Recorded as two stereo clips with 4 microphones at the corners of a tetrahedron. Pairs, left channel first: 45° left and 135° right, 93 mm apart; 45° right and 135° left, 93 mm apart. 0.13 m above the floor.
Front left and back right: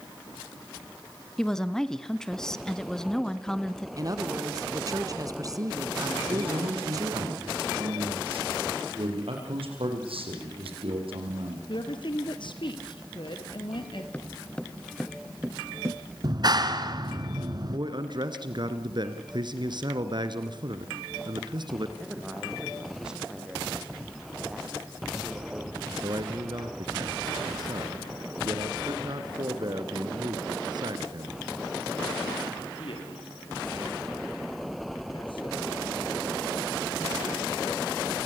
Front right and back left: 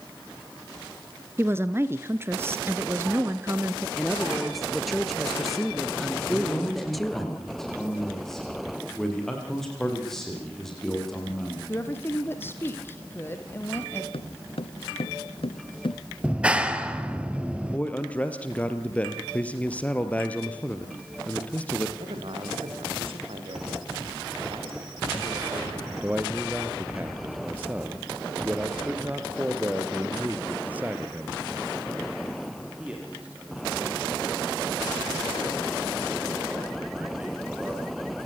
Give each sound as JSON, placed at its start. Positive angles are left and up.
{"t": 1.4, "sound": "a woman speaking", "azimuth_deg": 120, "distance_m": 1.3}
{"t": 4.0, "sound": "a woman speaking", "azimuth_deg": -135, "distance_m": 1.3}
{"t": 6.3, "sound": "a man speaking", "azimuth_deg": -130, "distance_m": 7.5}
{"t": 11.7, "sound": "a woman speaking", "azimuth_deg": 20, "distance_m": 3.5}
{"t": 14.1, "sound": "footsteps", "azimuth_deg": -30, "distance_m": 1.2}
{"t": 16.2, "sound": "a clap", "azimuth_deg": -150, "distance_m": 1.8}
{"t": 17.7, "sound": "a man speaking", "azimuth_deg": -120, "distance_m": 2.5}
{"t": 22.0, "sound": "a man speaking", "azimuth_deg": 145, "distance_m": 5.5}
{"t": 26.0, "sound": "a man speaking", "azimuth_deg": -155, "distance_m": 2.5}
{"t": 32.8, "sound": "a man speaking", "azimuth_deg": 55, "distance_m": 5.0}